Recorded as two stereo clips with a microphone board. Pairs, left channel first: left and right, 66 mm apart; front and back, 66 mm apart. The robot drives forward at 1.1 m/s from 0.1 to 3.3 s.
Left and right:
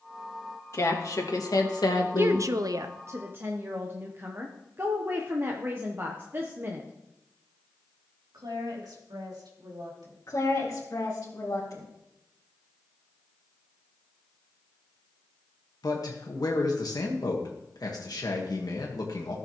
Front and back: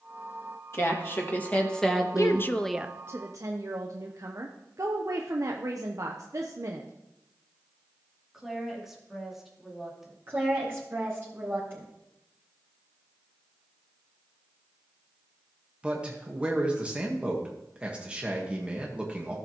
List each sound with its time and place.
0.7 s a woman speaking: 45° left, 2 m; by 2.5 s 105° left, 1.6 m
2.2 s a woman speaking: 35° right, 0.8 m; by 6.9 s 145° right, 0.8 m
8.3 s a woman speaking: 95° right, 2.5 m
10.3 s a woman speaking: 130° left, 2 m
15.8 s a man speaking: 105° left, 1.5 m